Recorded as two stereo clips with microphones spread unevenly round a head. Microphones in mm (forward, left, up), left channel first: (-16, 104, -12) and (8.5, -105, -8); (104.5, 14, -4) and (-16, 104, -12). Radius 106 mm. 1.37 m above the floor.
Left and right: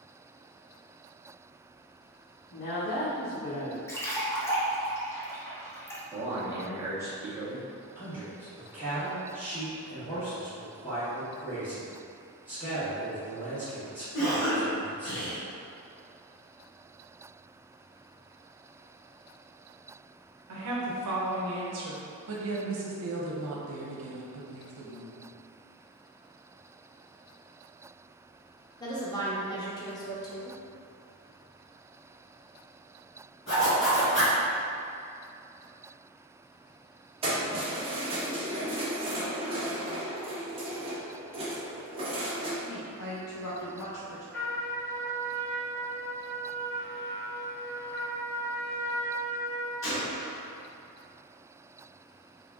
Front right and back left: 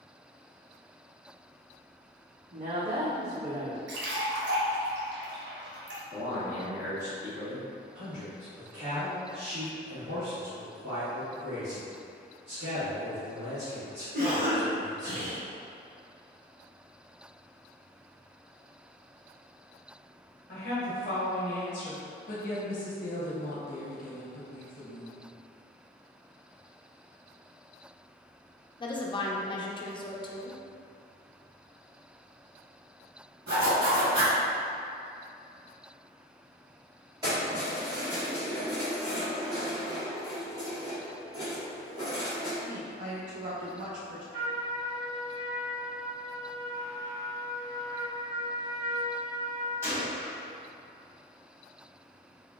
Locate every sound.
2.5 s a woman speaking: 105° left, 1.0 m
3.9 s a splash: 175° left, 0.5 m
6.1 s a man speaking: 160° right, 1.1 m
8.0 s a man speaking: 165° left, 1.9 m
14.1 s a cough: 130° left, 1.7 m
20.5 s a woman speaking: 95° right, 0.7 m
22.3 s a woman speaking: 75° right, 0.7 m
28.8 s a woman speaking: 25° left, 0.7 m
33.5 s a zipper: 130° left, 1.8 m
37.2 s keys jangling: 145° right, 1.0 m
42.7 s a woman speaking: 105° left, 0.6 m
44.3 s a trumpet: straight behind, 1.2 m
49.8 s a gunshot: 70° left, 1.9 m